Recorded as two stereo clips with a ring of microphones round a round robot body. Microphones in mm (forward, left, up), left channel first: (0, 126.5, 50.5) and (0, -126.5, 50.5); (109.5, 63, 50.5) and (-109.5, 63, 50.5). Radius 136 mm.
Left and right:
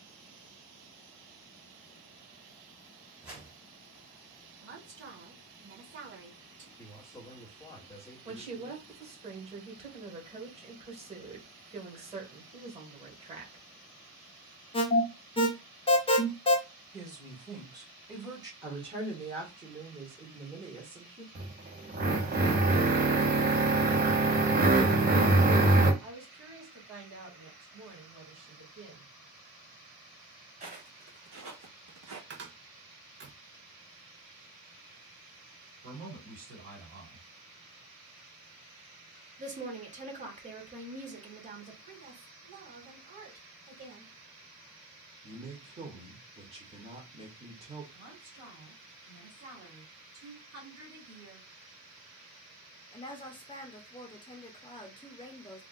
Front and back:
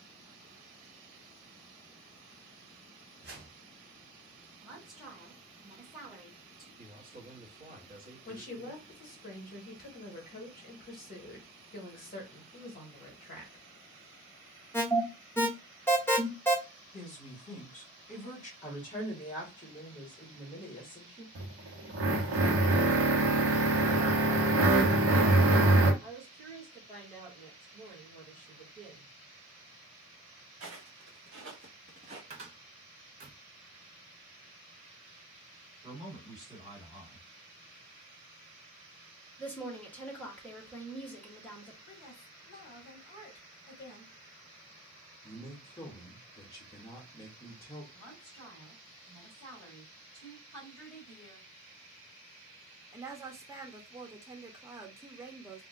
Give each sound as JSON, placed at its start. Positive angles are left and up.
{"t": 3.2, "sound": "a whoosh", "azimuth_deg": -175, "distance_m": 1.8}
{"t": 4.6, "sound": "a woman speaking", "azimuth_deg": -90, "distance_m": 1.2}
{"t": 6.8, "sound": "a man speaking", "azimuth_deg": 165, "distance_m": 1.6}
{"t": 8.2, "sound": "a woman speaking", "azimuth_deg": -35, "distance_m": 1.2}
{"t": 14.7, "sound": "an alarm", "azimuth_deg": 65, "distance_m": 0.9}
{"t": 16.9, "sound": "a woman speaking", "azimuth_deg": -25, "distance_m": 1.3}
{"t": 18.6, "sound": "a woman speaking", "azimuth_deg": -45, "distance_m": 1.2}
{"t": 21.4, "sound": "a drill", "azimuth_deg": -145, "distance_m": 0.9}
{"t": 26.0, "sound": "a woman speaking", "azimuth_deg": -80, "distance_m": 1.7}
{"t": 30.6, "sound": "footsteps", "azimuth_deg": -155, "distance_m": 1.3}
{"t": 32.3, "sound": "a cupboard door", "azimuth_deg": -125, "distance_m": 0.8}
{"t": 35.8, "sound": "a man speaking", "azimuth_deg": -110, "distance_m": 2.0}
{"t": 39.4, "sound": "a woman speaking", "azimuth_deg": -75, "distance_m": 1.1}
{"t": 41.9, "sound": "a woman speaking", "azimuth_deg": -45, "distance_m": 2.0}
{"t": 45.2, "sound": "a man speaking", "azimuth_deg": -55, "distance_m": 0.9}
{"t": 47.9, "sound": "a woman speaking", "azimuth_deg": -70, "distance_m": 2.0}
{"t": 52.9, "sound": "a woman speaking", "azimuth_deg": 125, "distance_m": 0.8}